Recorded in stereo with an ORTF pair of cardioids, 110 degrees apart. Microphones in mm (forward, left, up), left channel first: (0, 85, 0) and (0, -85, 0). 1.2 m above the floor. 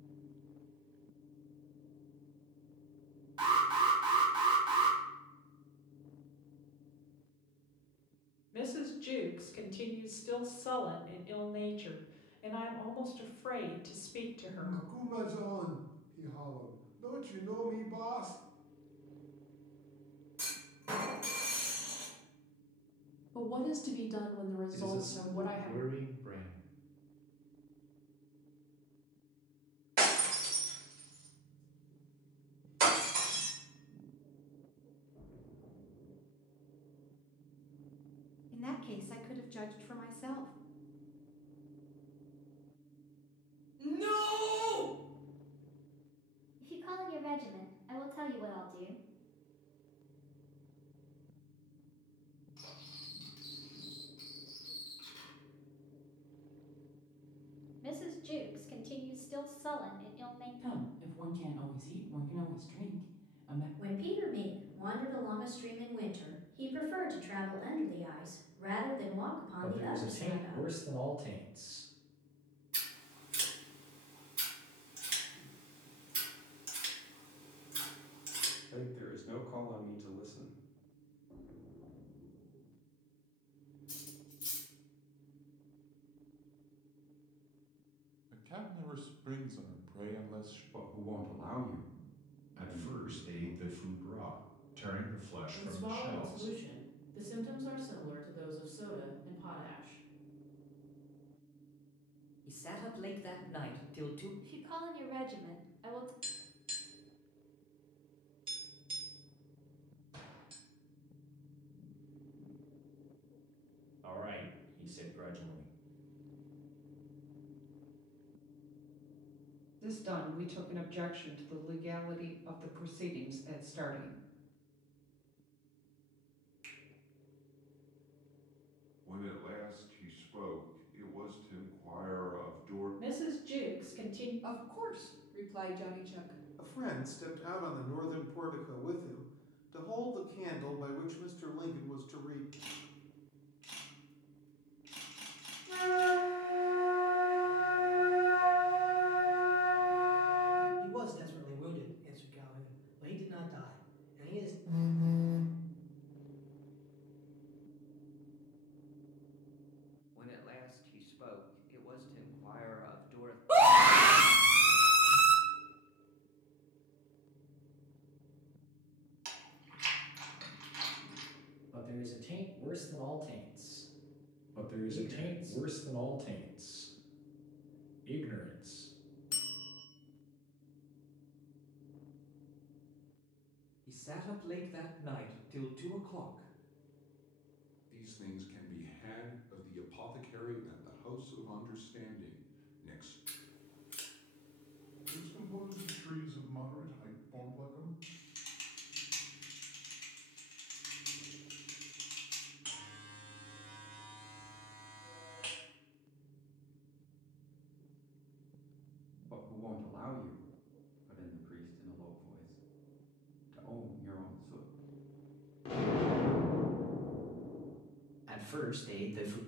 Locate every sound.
3.4 s an alarm: 25° right, 0.9 m
8.5 s a woman speaking: 60° left, 0.8 m
14.5 s a man speaking: 65° right, 0.9 m
20.4 s a clunk: 15° right, 1.4 m
23.4 s a woman speaking: 20° left, 0.7 m
24.7 s a man speaking: 50° right, 1.0 m
30.0 s breaking glass: 70° right, 1.1 m
35.1 s a splash: 5° right, 1.0 m
38.5 s a woman speaking: 5° left, 0.6 m
43.8 s a shout: 30° right, 1.5 m
46.6 s a woman speaking: 15° right, 1.8 m
52.6 s cutlery clinking: 25° left, 0.8 m
57.8 s a woman speaking: 5° left, 0.7 m
60.6 s a woman speaking: 20° right, 1.2 m
63.8 s a woman speaking: 60° right, 1.4 m
69.6 s a man speaking: 10° right, 1.3 m
72.7 s scissors: 65° right, 1.7 m
78.7 s a man speaking: 35° left, 0.9 m
81.3 s a splash: straight ahead, 0.6 m
83.9 s cutlery clinking: 50° left, 0.8 m
88.3 s a man speaking: 25° right, 0.6 m
90.7 s a man speaking: 20° right, 1.3 m
92.6 s a man speaking: 45° right, 1.4 m
95.5 s a woman speaking: 55° right, 1.4 m
102.5 s a man speaking: 10° left, 0.8 m
104.4 s a woman speaking: 30° right, 0.6 m
106.2 s tapping: 35° right, 0.9 m
110.1 s a gunshot: 25° right, 1.4 m
114.0 s a man speaking: 45° right, 0.9 m
119.8 s a woman speaking: 35° right, 1.3 m
126.6 s a finger snap: 55° right, 1.0 m
129.1 s a man speaking: 35° right, 1.3 m
133.0 s a woman speaking: 55° right, 0.8 m
134.4 s a woman speaking: 30° right, 1.1 m
136.6 s a man speaking: 20° left, 0.7 m
142.5 s a camera shutter: 25° right, 1.6 m
145.7 s a flute: 15° right, 1.4 m
150.8 s a man speaking: 70° right, 1.3 m
154.7 s a phone buzzing: 20° right, 0.8 m
160.2 s a man speaking: 65° left, 0.5 m
163.5 s a scream: 10° right, 0.6 m
169.2 s chewing: 60° right, 1.1 m
171.7 s a man speaking: 15° right, 1.8 m
174.6 s a man speaking: 5° left, 1.2 m
179.3 s a bell: 60° left, 0.7 m
183.9 s a man speaking: 10° left, 0.7 m
187.9 s a man speaking: 55° left, 0.7 m
193.3 s scissors: 10° left, 0.7 m
195.1 s a man speaking: 20° right, 1.4 m
198.0 s typing on a keyboard: 25° left, 0.7 m
202.7 s a buzzer: 10° right, 1.2 m
209.3 s a man speaking: straight ahead, 0.7 m
215.7 s an explosion: 35° left, 0.7 m
218.3 s a man speaking: 20° right, 1.2 m